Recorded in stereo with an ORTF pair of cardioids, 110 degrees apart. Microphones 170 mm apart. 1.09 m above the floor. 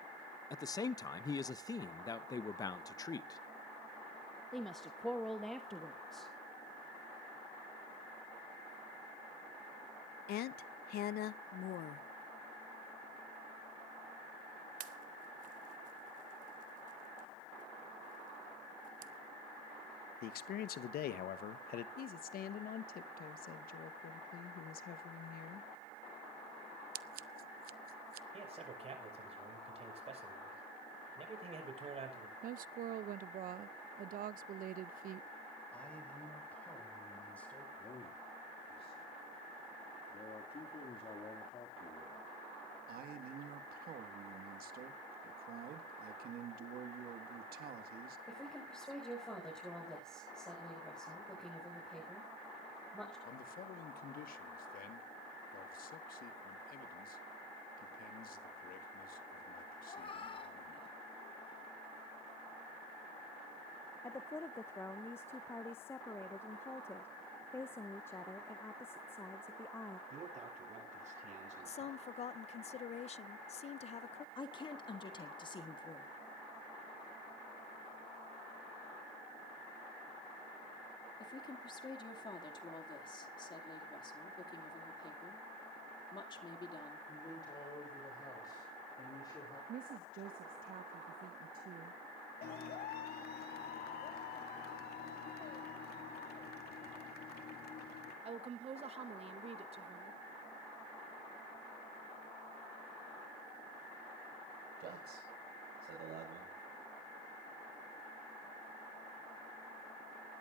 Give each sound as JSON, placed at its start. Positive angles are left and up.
{"t": 0.5, "sound": "a man speaking", "azimuth_deg": 20, "distance_m": 0.7}
{"t": 4.5, "sound": "a woman speaking", "azimuth_deg": 0, "distance_m": 1.0}
{"t": 10.3, "sound": "a woman speaking", "azimuth_deg": 65, "distance_m": 0.6}
{"t": 14.8, "sound": "a pop", "azimuth_deg": -50, "distance_m": 0.9}
{"t": 20.2, "sound": "a man speaking", "azimuth_deg": 65, "distance_m": 1.0}
{"t": 22.0, "sound": "a woman speaking", "azimuth_deg": 65, "distance_m": 1.2}
{"t": 26.9, "sound": "scissors", "azimuth_deg": -65, "distance_m": 0.6}
{"t": 28.3, "sound": "a man speaking", "azimuth_deg": -35, "distance_m": 6.0}
{"t": 32.4, "sound": "a woman speaking", "azimuth_deg": -55, "distance_m": 0.6}
{"t": 35.7, "sound": "a man speaking", "azimuth_deg": 10, "distance_m": 6.0}
{"t": 37.8, "sound": "a man speaking", "azimuth_deg": 35, "distance_m": 2.5}
{"t": 42.9, "sound": "a man speaking", "azimuth_deg": -65, "distance_m": 1.7}
{"t": 48.3, "sound": "a woman speaking", "azimuth_deg": 5, "distance_m": 6.0}
{"t": 53.2, "sound": "a man speaking", "azimuth_deg": 60, "distance_m": 1.4}
{"t": 59.9, "sound": "a cat meowing", "azimuth_deg": 35, "distance_m": 0.7}
{"t": 64.0, "sound": "a woman speaking", "azimuth_deg": 15, "distance_m": 0.5}
{"t": 70.1, "sound": "a man speaking", "azimuth_deg": -45, "distance_m": 9.0}
{"t": 71.7, "sound": "a woman speaking", "azimuth_deg": 40, "distance_m": 0.6}
{"t": 74.3, "sound": "a woman speaking", "azimuth_deg": 25, "distance_m": 1.3}
{"t": 81.2, "sound": "a woman speaking", "azimuth_deg": 25, "distance_m": 2.5}
{"t": 87.1, "sound": "a man speaking", "azimuth_deg": 25, "distance_m": 4.0}
{"t": 89.7, "sound": "a woman speaking", "azimuth_deg": -60, "distance_m": 1.4}
{"t": 92.4, "sound": "a clap", "azimuth_deg": 65, "distance_m": 2.5}
{"t": 98.2, "sound": "a woman speaking", "azimuth_deg": -40, "distance_m": 1.1}
{"t": 104.8, "sound": "a man speaking", "azimuth_deg": -70, "distance_m": 6.5}